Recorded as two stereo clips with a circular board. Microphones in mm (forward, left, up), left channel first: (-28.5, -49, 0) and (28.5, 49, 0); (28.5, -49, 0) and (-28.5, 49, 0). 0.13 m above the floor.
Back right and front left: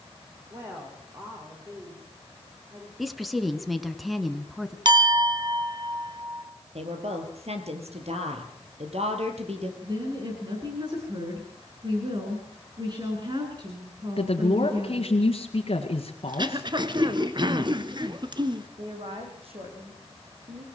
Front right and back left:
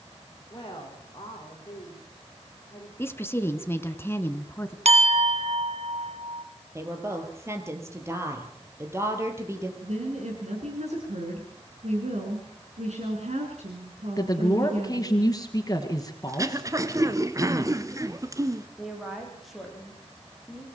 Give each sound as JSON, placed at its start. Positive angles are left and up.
{"t": 0.5, "sound": "a woman speaking", "azimuth_deg": -5, "distance_m": 7.5}
{"t": 3.0, "sound": "a woman speaking", "azimuth_deg": -30, "distance_m": 1.3}
{"t": 4.8, "sound": "a clink", "azimuth_deg": 105, "distance_m": 1.6}
{"t": 6.8, "sound": "a woman speaking", "azimuth_deg": 55, "distance_m": 3.5}
{"t": 9.8, "sound": "a woman speaking", "azimuth_deg": 110, "distance_m": 10.0}
{"t": 14.2, "sound": "a woman speaking", "azimuth_deg": -110, "distance_m": 2.0}
{"t": 16.3, "sound": "throat clearing", "azimuth_deg": 75, "distance_m": 1.2}
{"t": 18.8, "sound": "a woman speaking", "azimuth_deg": 30, "distance_m": 7.0}